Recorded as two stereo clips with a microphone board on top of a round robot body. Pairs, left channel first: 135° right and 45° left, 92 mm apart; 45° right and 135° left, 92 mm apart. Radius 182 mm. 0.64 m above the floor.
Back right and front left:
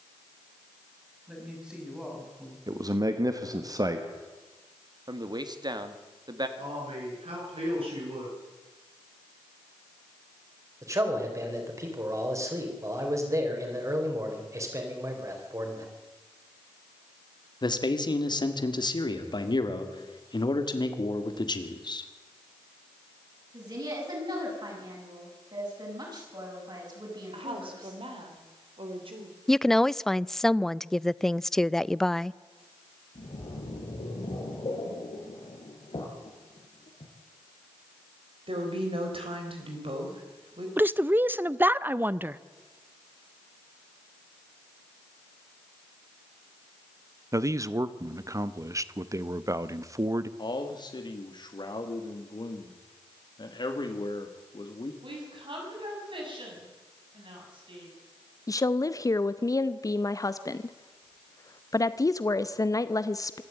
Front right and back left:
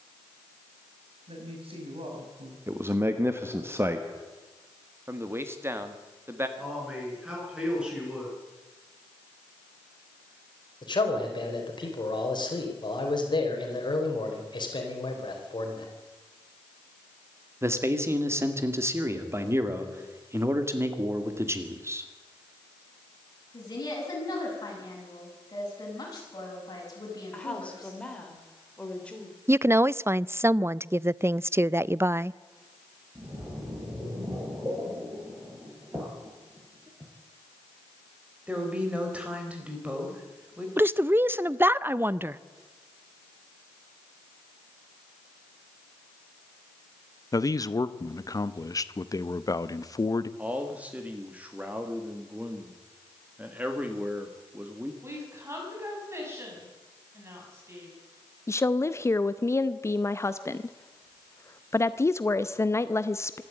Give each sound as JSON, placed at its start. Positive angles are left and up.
{"t": 1.3, "sound": "a man speaking", "azimuth_deg": 125, "distance_m": 5.5}
{"t": 2.7, "sound": "a man speaking", "azimuth_deg": 80, "distance_m": 1.5}
{"t": 5.1, "sound": "a man speaking", "azimuth_deg": 75, "distance_m": 1.9}
{"t": 6.6, "sound": "a man speaking", "azimuth_deg": 55, "distance_m": 9.0}
{"t": 10.8, "sound": "a man speaking", "azimuth_deg": -10, "distance_m": 4.5}
{"t": 17.6, "sound": "a man speaking", "azimuth_deg": -165, "distance_m": 2.0}
{"t": 23.5, "sound": "a woman speaking", "azimuth_deg": 5, "distance_m": 8.0}
{"t": 27.3, "sound": "a woman speaking", "azimuth_deg": 30, "distance_m": 3.5}
{"t": 29.5, "sound": "a woman speaking", "azimuth_deg": 145, "distance_m": 0.5}
{"t": 33.1, "sound": "a splash", "azimuth_deg": -160, "distance_m": 4.5}
{"t": 38.5, "sound": "a woman speaking", "azimuth_deg": 60, "distance_m": 4.0}
{"t": 40.8, "sound": "a woman speaking", "azimuth_deg": 90, "distance_m": 0.7}
{"t": 47.3, "sound": "a man speaking", "azimuth_deg": 0, "distance_m": 0.9}
{"t": 50.4, "sound": "a man speaking", "azimuth_deg": -155, "distance_m": 2.0}
{"t": 55.0, "sound": "a woman speaking", "azimuth_deg": 70, "distance_m": 7.0}
{"t": 58.5, "sound": "a woman speaking", "azimuth_deg": -95, "distance_m": 0.8}